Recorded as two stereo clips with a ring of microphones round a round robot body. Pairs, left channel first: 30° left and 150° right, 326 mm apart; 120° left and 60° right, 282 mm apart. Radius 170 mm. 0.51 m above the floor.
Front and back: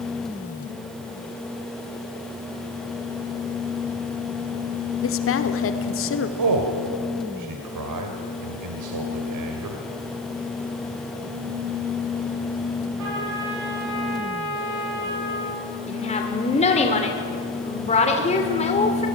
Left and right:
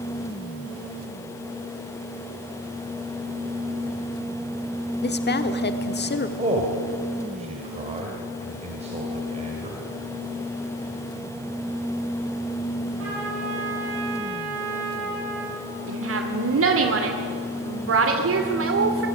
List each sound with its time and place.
5.0 s a woman speaking: 75° left, 1.2 m
6.4 s a man speaking: 130° right, 2.5 m
13.0 s a trumpet: 110° right, 5.5 m
15.9 s a woman speaking: 35° right, 2 m